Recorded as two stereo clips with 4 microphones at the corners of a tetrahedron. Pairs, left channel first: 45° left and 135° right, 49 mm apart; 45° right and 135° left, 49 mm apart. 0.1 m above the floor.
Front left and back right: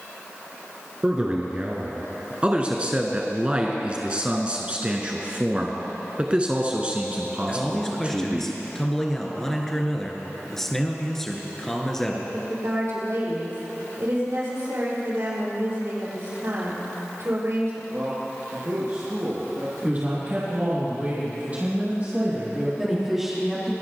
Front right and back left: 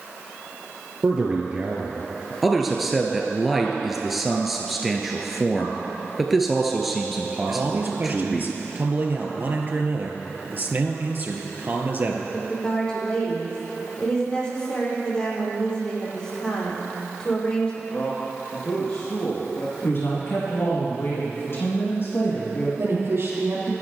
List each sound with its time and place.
1.0 s a man speaking: straight behind, 1.3 m
2.4 s a man speaking: 145° right, 1.1 m
7.5 s a man speaking: 125° left, 1.7 m
12.3 s a woman speaking: 115° right, 5 m
17.9 s a man speaking: 100° right, 3 m
19.8 s a woman speaking: 80° right, 3.5 m
22.8 s a woman speaking: 145° left, 3 m